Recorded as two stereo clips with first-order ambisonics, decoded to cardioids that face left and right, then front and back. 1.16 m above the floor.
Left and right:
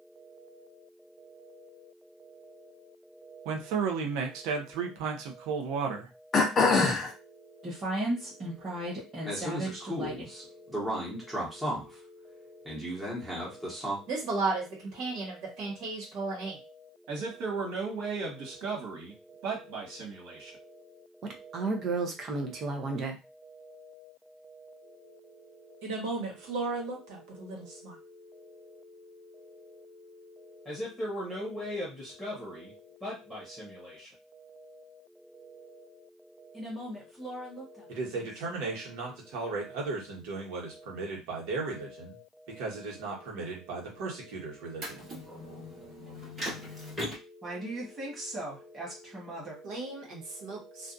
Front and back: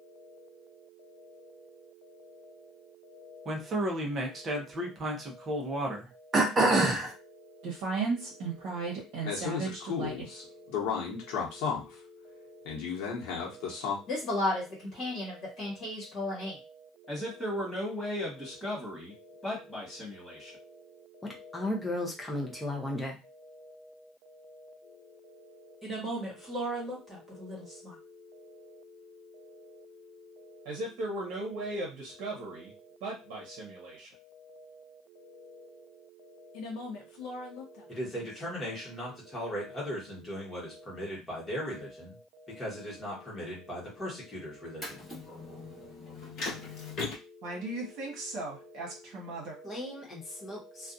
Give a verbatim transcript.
When thoroughly mixed, add three pints of cold water. Defiance and pride and as savage soon as it cools, the rind drops off, and you then have the soft... This ballade is the companion of the Fantaisie Polonaise. As if there were no way of discovery but by simulation. What are girls coming to, I wonder? In a moment, Flora looked up with a little smile. As if there were no way of discovery but by simulation. In a moment, Flora looked up. It is a determination not to tolerate others in doing what is permitted by their religion, because it is not permitted by the persecutor's religion. Why do you think so? Asked her mother. Flame and smoke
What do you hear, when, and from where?
3.5 s a man speaking: 115° right, 0.6 m
6.3 s throat clearing: 135° left, 0.5 m
7.6 s a woman speaking: 155° right, 0.9 m
9.2 s a man speaking: 5° right, 0.9 m
14.1 s a woman speaking: 55° right, 1.2 m
17.1 s a man speaking: 75° right, 1.6 m
21.2 s a woman speaking: 85° right, 0.6 m
25.8 s a woman speaking: 90° right, 1.3 m
30.6 s a man speaking: 175° right, 0.8 m
36.5 s a woman speaking: 10° left, 0.6 m
37.9 s a man speaking: 80° right, 1.2 m
44.8 s footsteps: 85° right, 1.4 m; by 47.2 s straight ahead, 1.5 m
47.4 s a woman speaking: 160° right, 1.1 m
49.6 s a woman speaking: 65° right, 1.1 m